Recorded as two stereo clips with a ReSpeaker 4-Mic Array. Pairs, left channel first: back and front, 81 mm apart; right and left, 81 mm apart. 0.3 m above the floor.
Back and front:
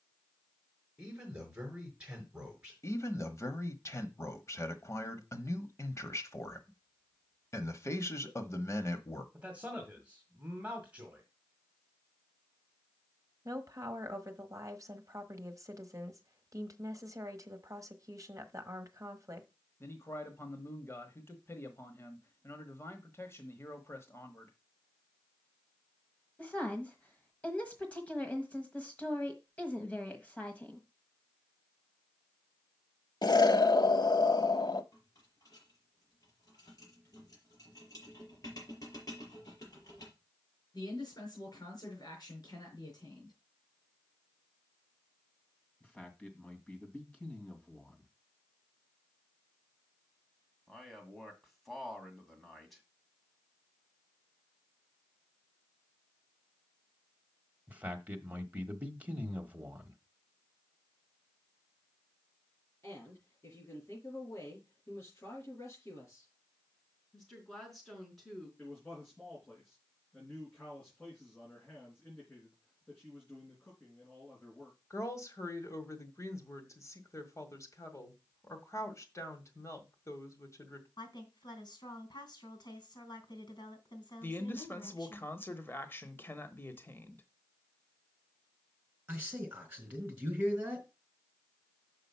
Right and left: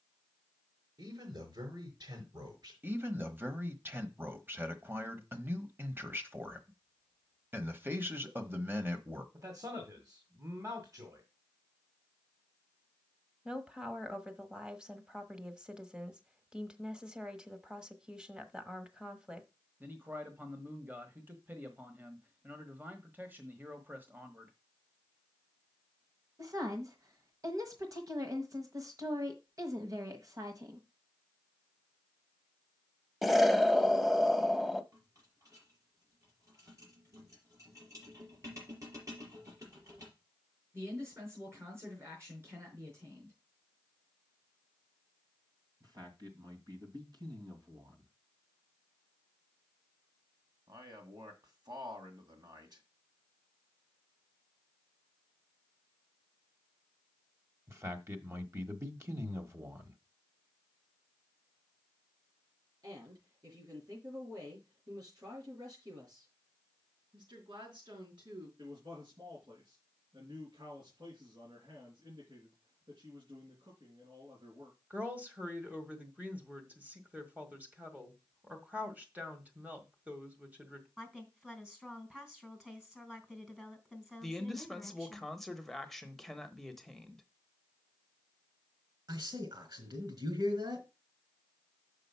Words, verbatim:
Even the very tent ropes, even the very tent ropes had acquired a new interest for him, and the faces of the men at work. But that son of his, Mountjoy. No power over the lives and property of citizens deemed necessary to the prosecution of the armed conflict. Then he cried upon the moon god, who took pity upon him, and under divine protection the hero pressed onward. Besides, in this particular instance the story isn't very exciting. The indispensable concert of action cannot be attained. In fact, it might be the beginning of one. I have worked far into the night. In fact, it might be the beginning of one. And, if you can think of a way, you must try to rescue us. Mister Gladstone, too. It was but a small place. The new callous places on her hands indicated that she was doing the cooking and all other work. Girls hurried over the greensward to seek their father's cattle, or crouched down to milk those which had returned. I think Fleda's strong pastoral tastes are likely to develop themselves. The indispensable concert of action cannot be attained. I say, Oxenden, did you hear that?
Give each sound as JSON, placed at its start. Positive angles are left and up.
{"t": 1.0, "sound": "a man speaking", "azimuth_deg": 75, "distance_m": 4.5}
{"t": 2.8, "sound": "a man speaking", "azimuth_deg": 140, "distance_m": 1.2}
{"t": 9.3, "sound": "a man speaking", "azimuth_deg": 65, "distance_m": 1.8}
{"t": 13.4, "sound": "a woman speaking", "azimuth_deg": 15, "distance_m": 1.2}
{"t": 19.8, "sound": "a man speaking", "azimuth_deg": 140, "distance_m": 1.1}
{"t": 26.4, "sound": "a woman speaking", "azimuth_deg": 110, "distance_m": 1.4}
{"t": 33.2, "sound": "an explosion", "azimuth_deg": 175, "distance_m": 0.7}
{"t": 34.9, "sound": "a rattle", "azimuth_deg": 135, "distance_m": 5.5}
{"t": 40.7, "sound": "a man speaking", "azimuth_deg": 145, "distance_m": 5.0}
{"t": 45.8, "sound": "a man speaking", "azimuth_deg": 110, "distance_m": 2.5}
{"t": 50.7, "sound": "a man speaking", "azimuth_deg": 90, "distance_m": 2.5}
{"t": 57.7, "sound": "a man speaking", "azimuth_deg": 60, "distance_m": 1.2}
{"t": 62.8, "sound": "a woman speaking", "azimuth_deg": 125, "distance_m": 5.5}
{"t": 67.1, "sound": "a woman speaking", "azimuth_deg": 95, "distance_m": 4.5}
{"t": 68.6, "sound": "a man speaking", "azimuth_deg": 105, "distance_m": 3.5}
{"t": 74.9, "sound": "a woman speaking", "azimuth_deg": 150, "distance_m": 1.8}
{"t": 81.0, "sound": "a woman speaking", "azimuth_deg": 170, "distance_m": 3.0}
{"t": 84.2, "sound": "a man speaking", "azimuth_deg": -175, "distance_m": 0.9}
{"t": 89.1, "sound": "a man speaking", "azimuth_deg": 70, "distance_m": 3.5}